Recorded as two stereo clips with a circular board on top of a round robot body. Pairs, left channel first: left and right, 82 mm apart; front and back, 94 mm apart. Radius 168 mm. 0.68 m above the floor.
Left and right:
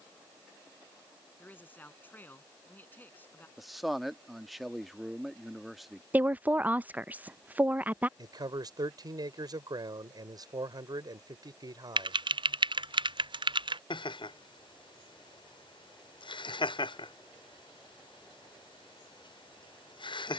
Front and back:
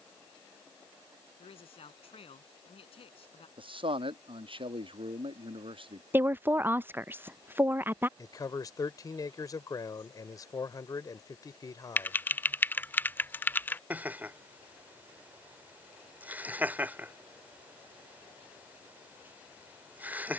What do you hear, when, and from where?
1.4 s a man speaking: 20° left
3.6 s a man speaking: straight behind
6.1 s a woman speaking: 140° right
8.2 s a man speaking: 50° right
12.0 s typing on a keyboard: 70° right
13.9 s laughter: 110° left